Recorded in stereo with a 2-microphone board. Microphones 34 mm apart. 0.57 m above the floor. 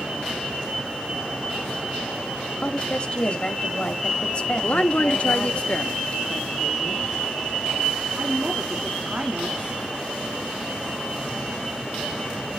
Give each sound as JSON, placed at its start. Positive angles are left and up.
{"t": 2.6, "sound": "a woman speaking", "side_deg": 35, "distance_m": 1.0}
{"t": 4.6, "sound": "a woman speaking", "side_deg": 40, "distance_m": 0.9}
{"t": 8.2, "sound": "a woman speaking", "side_deg": -45, "distance_m": 1.6}